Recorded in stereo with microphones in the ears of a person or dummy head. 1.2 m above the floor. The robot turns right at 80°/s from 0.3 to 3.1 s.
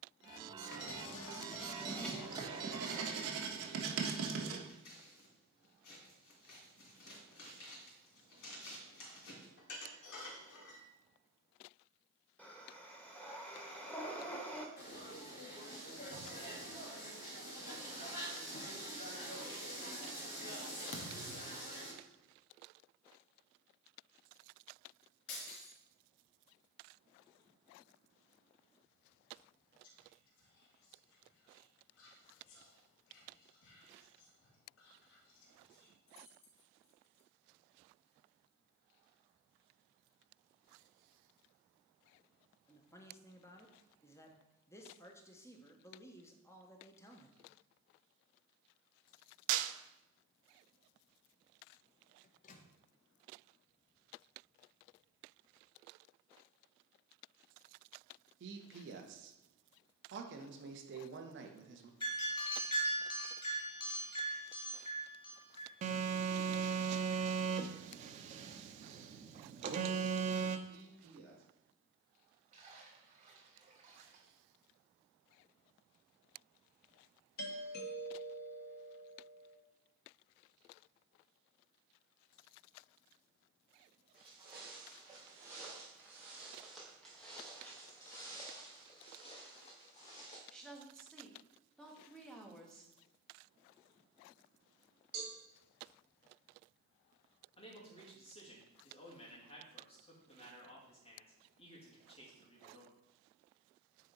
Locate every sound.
0.7 s writing: 70° left (ahead or behind), 1.5 m; by 4.6 s 75° right (ahead or behind), 1.5 m
4.7 s scissors: 65° left (ahead or behind), 3 m
9.6 s dishes clattering: 65° left (ahead or behind), 1.9 m
12.4 s breathing: 5° left (ahead or behind), 1.1 m
14.8 s frying: 45° left (ahead or behind), 2 m
20.9 s a thud: 35° left (ahead or behind), 0.9 m
25.3 s breaking glass: 70° left (ahead or behind), 3.5 m
29.8 s whispering: 70° left (ahead or behind), 3 m
36.1 s keys jangling: 80° left, 3.5 m
42.7 s a man speaking: 15° left (ahead or behind), 0.8 m
49.5 s a clap: 40° right (ahead or behind), 0.5 m
52.2 s a microwave: 45° left (ahead or behind), 0.7 m
58.4 s a man speaking: 55° right (ahead or behind), 1.1 m
62.0 s a doorbell: 30° left (ahead or behind), 2.0 m
65.8 s a phone buzzing: 40° right (ahead or behind), 0.7 m
70.7 s a man speaking: 75° right (ahead or behind), 2.5 m
72.5 s a splash: 40° right (ahead or behind), 1.7 m
77.4 s a doorbell: 55° left (ahead or behind), 1.4 m
84.1 s footsteps: 30° right (ahead or behind), 3 m; by 90.4 s 40° left (ahead or behind), 2.5 m
90.5 s a woman speaking: centre (ahead or behind), 1.3 m
95.1 s a cowbell: 60° right (ahead or behind), 2.5 m
97.6 s a man speaking: 25° left (ahead or behind), 2 m